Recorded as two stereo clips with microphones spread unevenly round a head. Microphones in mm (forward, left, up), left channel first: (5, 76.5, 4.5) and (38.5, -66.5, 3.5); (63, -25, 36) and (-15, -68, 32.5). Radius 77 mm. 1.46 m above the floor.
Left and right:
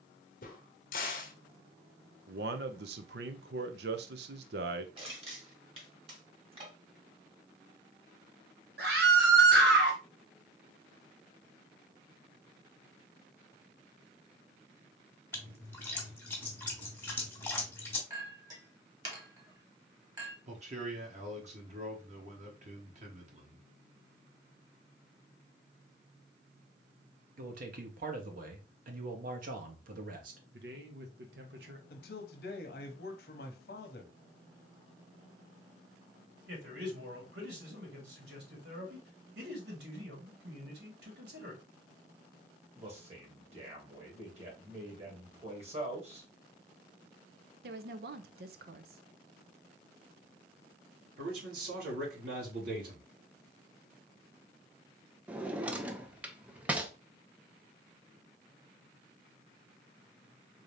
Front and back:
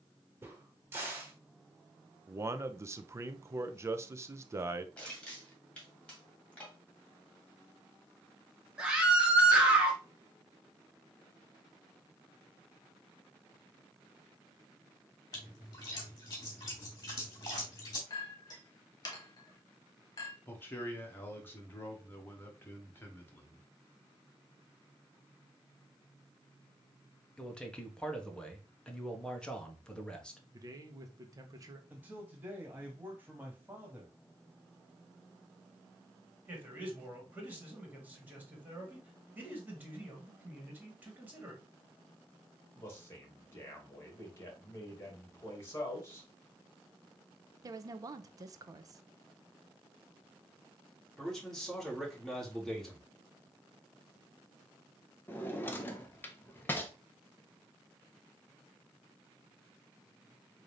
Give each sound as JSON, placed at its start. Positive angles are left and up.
{"t": 0.4, "sound": "a crack", "azimuth_deg": 140, "distance_m": 0.7}
{"t": 2.3, "sound": "a man speaking", "azimuth_deg": -95, "distance_m": 0.6}
{"t": 5.0, "sound": "crushing", "azimuth_deg": -40, "distance_m": 1.8}
{"t": 8.8, "sound": "a scream", "azimuth_deg": -75, "distance_m": 1.8}
{"t": 15.3, "sound": "a splash", "azimuth_deg": 35, "distance_m": 1.3}
{"t": 18.1, "sound": "a clink", "azimuth_deg": -15, "distance_m": 1.5}
{"t": 20.5, "sound": "a man speaking", "azimuth_deg": -35, "distance_m": 1.4}
{"t": 27.4, "sound": "a man speaking", "azimuth_deg": -50, "distance_m": 1.1}
{"t": 30.5, "sound": "a man speaking", "azimuth_deg": -105, "distance_m": 1.0}
{"t": 31.9, "sound": "a man speaking", "azimuth_deg": 135, "distance_m": 0.8}
{"t": 36.5, "sound": "a man speaking", "azimuth_deg": -80, "distance_m": 2.0}
{"t": 42.8, "sound": "a man speaking", "azimuth_deg": -30, "distance_m": 2.0}
{"t": 47.6, "sound": "a woman speaking", "azimuth_deg": -105, "distance_m": 0.5}
{"t": 51.2, "sound": "a man speaking", "azimuth_deg": -60, "distance_m": 2.5}
{"t": 55.3, "sound": "a drawer", "azimuth_deg": -5, "distance_m": 0.5}